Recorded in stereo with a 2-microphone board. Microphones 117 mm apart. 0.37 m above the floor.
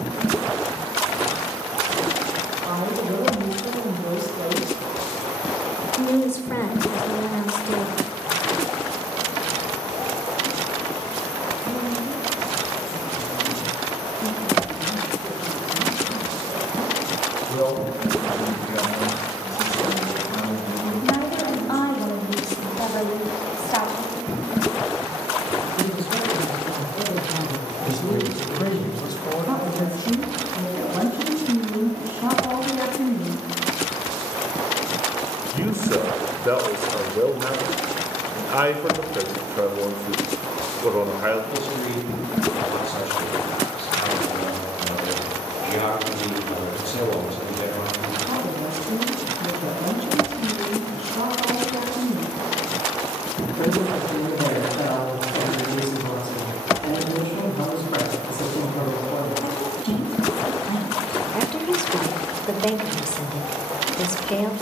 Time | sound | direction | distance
2.6 | a woman speaking | 45° right (ahead or behind) | 1.5 m
6.0 | a woman speaking | 20° left (ahead or behind) | 1.0 m
11.6 | a woman speaking | 30° left (ahead or behind) | 4 m
17.5 | a man speaking | 25° left (ahead or behind) | 3.5 m
21.0 | a woman speaking | 35° left (ahead or behind) | 1.9 m
25.8 | a man speaking | 55° left (ahead or behind) | 5.5 m
27.9 | a man speaking | 35° left (ahead or behind) | 1.4 m
29.5 | a woman speaking | 15° right (ahead or behind) | 2.5 m
35.5 | a man speaking | 20° right (ahead or behind) | 0.9 m
41.5 | a man speaking | 65° left (ahead or behind) | 4 m
48.3 | a woman speaking | 70° right (ahead or behind) | 3 m
53.6 | a man speaking | 50° left (ahead or behind) | 3 m
59.4 | a woman speaking | 55° left (ahead or behind) | 2.5 m
61.3 | a woman speaking | 10° left (ahead or behind) | 1.0 m